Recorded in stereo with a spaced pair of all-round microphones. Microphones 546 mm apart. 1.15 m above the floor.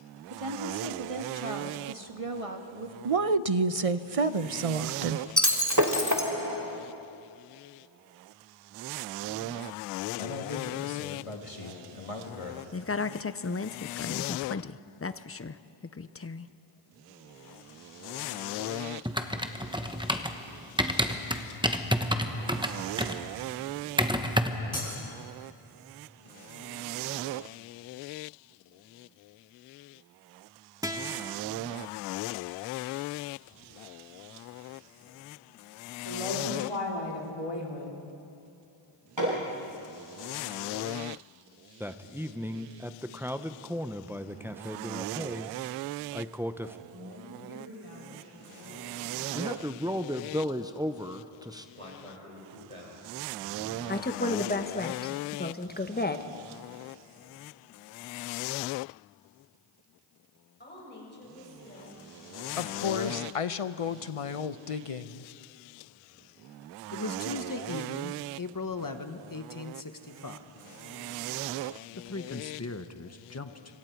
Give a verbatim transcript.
Why do you say feather so often? They've got architects and landscape gardeners, plenty, that's for sure, agreed Terry. That evening, at the crowded corner by the Café de la Paix, I caught a... You have to roll their bellies over to... I took one of the brass lamps, proposing to go to bed. Of course, I shall go to my old digging. It was Tuesday evening, April eleventh, eighteen sixty-five. The three conspirators jumped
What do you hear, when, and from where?
0.3 s a woman speaking: 75° right (ahead or behind), 1.7 m
3.0 s a woman speaking: 85° right, 0.6 m
5.4 s breaking glass: 30° right (ahead or behind), 1.8 m
10.2 s a man speaking: 75° left (ahead or behind), 2 m
12.7 s a woman speaking: 25° left (ahead or behind), 0.5 m
19.1 s typing on a keyboard: 10° right (ahead or behind), 0.9 m
24.7 s breaking glass: 30° right (ahead or behind), 5.5 m
30.8 s a guitar: 5° right (ahead or behind), 0.8 m
36.0 s a woman speaking: 75° left (ahead or behind), 3.5 m
39.2 s hammering: 55° right (ahead or behind), 8 m
41.8 s a man speaking: 5° right (ahead or behind), 0.7 m
46.9 s a woman speaking: 65° right (ahead or behind), 8 m
49.4 s a man speaking: 5° right (ahead or behind), 0.6 m
51.8 s a man speaking: 85° right, 5.5 m
53.9 s a woman speaking: 15° left (ahead or behind), 1.1 m
60.6 s a woman speaking: 20° left (ahead or behind), 6 m
62.6 s a woman speaking: 75° left (ahead or behind), 0.8 m
66.9 s a man speaking: 35° left (ahead or behind), 1.1 m
71.9 s a man speaking: 30° left (ahead or behind), 0.8 m